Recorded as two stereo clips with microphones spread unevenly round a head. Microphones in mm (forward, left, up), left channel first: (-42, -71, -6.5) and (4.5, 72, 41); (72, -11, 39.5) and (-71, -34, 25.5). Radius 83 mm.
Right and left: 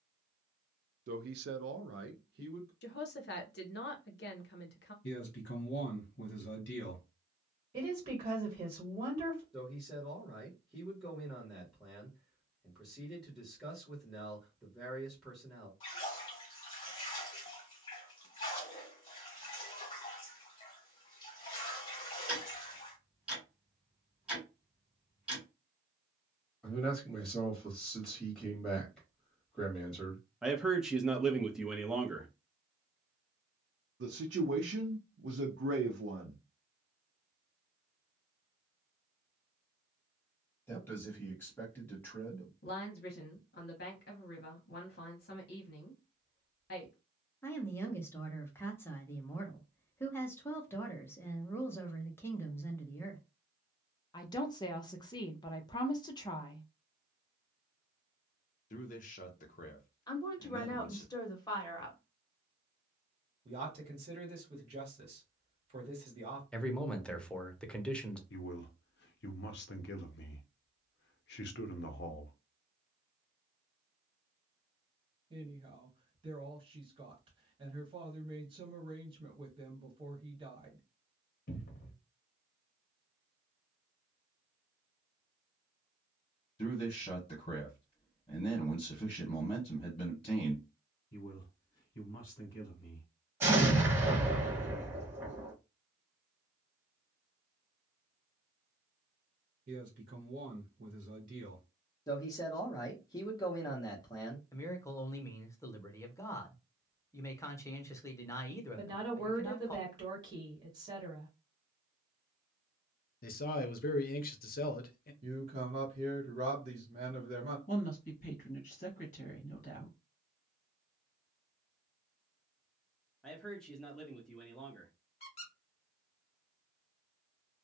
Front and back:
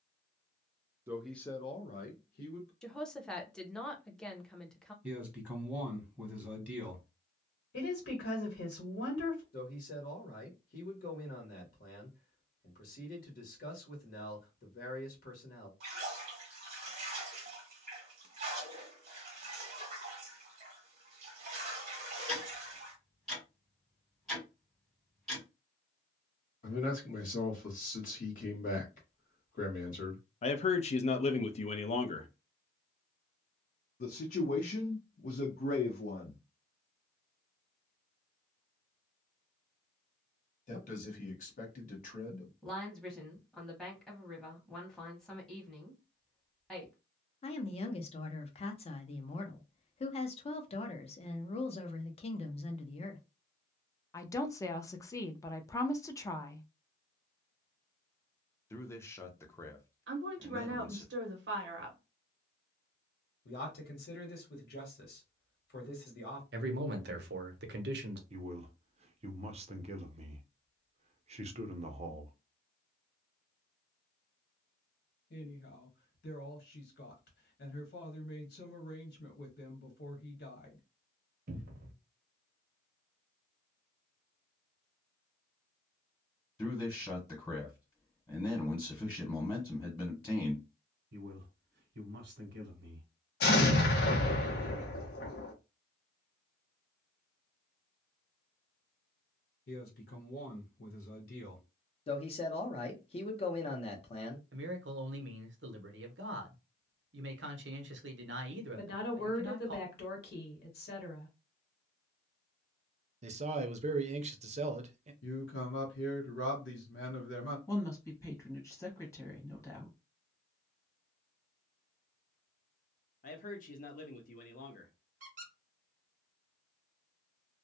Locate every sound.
1.1 s a man speaking: 115° left, 0.5 m; by 2.7 s 30° left, 0.9 m
2.8 s a woman speaking: 75° right, 0.6 m
5.0 s a man speaking: 75° right, 1.0 m
7.7 s a woman speaking: 5° left, 1.2 m
9.5 s a man speaking: 10° right, 1.0 m
15.8 s a splash: 170° right, 1.4 m
22.3 s ticking: 85° left, 1.3 m
26.6 s a man speaking: 20° right, 1.1 m
30.4 s a man speaking: 30° right, 0.6 m
34.0 s a man speaking: 45° left, 0.5 m
40.7 s a man speaking: 25° right, 1.1 m
42.6 s a woman speaking: 75° right, 0.9 m
47.4 s a woman speaking: 40° right, 0.7 m
54.1 s a woman speaking: 60° right, 0.5 m
58.7 s a man speaking: 65° right, 0.6 m
60.1 s a woman speaking: straight behind, 0.8 m
63.5 s a man speaking: 15° left, 1.2 m
66.5 s a man speaking: 165° left, 0.6 m
68.3 s a man speaking: 125° right, 0.6 m
75.3 s a woman speaking: 10° left, 1.3 m
81.5 s a cupboard door: 145° right, 0.7 m
86.6 s a man speaking: 60° right, 1.3 m
91.1 s a man speaking: 155° right, 0.9 m
93.4 s an explosion: straight ahead, 0.8 m
99.7 s a man speaking: 30° left, 0.8 m
102.1 s a man speaking: 45° right, 0.7 m
104.5 s a man speaking: 170° left, 0.7 m
108.8 s a woman speaking: 5° left, 1.3 m
113.2 s a man speaking: 130° right, 0.6 m
115.2 s a man speaking: 25° left, 0.7 m
117.7 s a woman speaking: 60° right, 1.2 m
123.2 s a man speaking: 25° right, 0.8 m
125.2 s a squeak: 160° right, 1.0 m